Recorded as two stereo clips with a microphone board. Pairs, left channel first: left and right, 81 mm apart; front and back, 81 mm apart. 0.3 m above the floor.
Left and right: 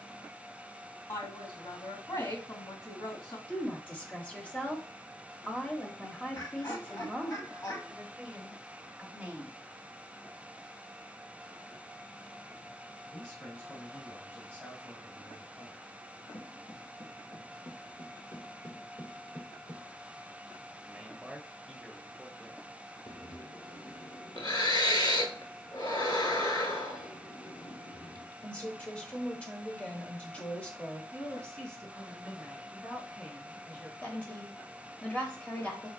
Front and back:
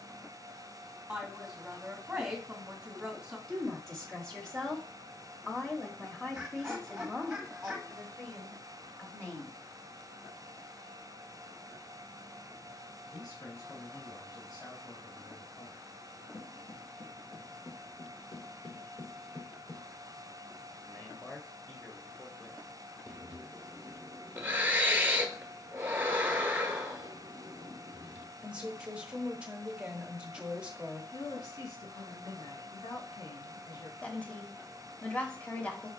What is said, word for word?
I was rather afraid from what you wrote some... Do not distress yourself. I, like my high priests and monks, fought for the freedom of Maine. These springs form the headwaters of the South Fork of the River Clark. The Maine Clark, eagerly forthwith. And Sir Tristram returned again unto Joyous Gard. You will have ceased upon the midnight without pain, as your... seventeen. Madras carried apple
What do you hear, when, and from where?
1.1 s a woman speaking: 110° left, 2 m
3.5 s a woman speaking: 70° left, 0.9 m
6.3 s laughter: 110° left, 1.9 m
7.9 s a woman speaking: 30° right, 1.5 m
13.1 s a man speaking: 25° left, 2.5 m
16.3 s footsteps: 70° left, 0.9 m; by 19.9 s 30° left, 3.5 m
20.9 s a man speaking: 5° right, 0.8 m
23.1 s breathing: 115° left, 0.8 m
28.4 s a woman speaking: 130° left, 0.9 m
31.1 s a woman speaking: 15° left, 2.0 m
34.0 s a woman speaking: 45° left, 0.9 m